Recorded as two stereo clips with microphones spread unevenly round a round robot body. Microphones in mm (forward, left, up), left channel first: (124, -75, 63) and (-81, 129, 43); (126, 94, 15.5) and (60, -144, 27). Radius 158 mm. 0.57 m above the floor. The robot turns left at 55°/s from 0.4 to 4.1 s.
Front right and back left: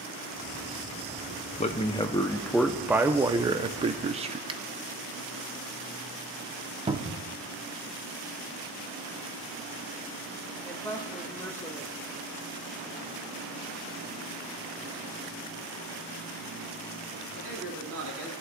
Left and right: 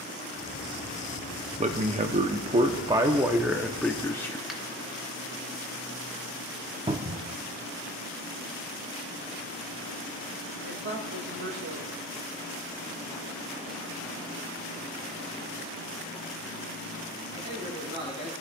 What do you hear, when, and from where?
1.6 s a man speaking: 85° right, 0.7 m; by 4.4 s 135° left, 0.7 m
4.5 s a finger snap: 160° left, 0.8 m
6.9 s a cupboard door: 170° right, 0.8 m
10.6 s a woman speaking: 130° right, 1.5 m
17.3 s a man speaking: straight behind, 7.5 m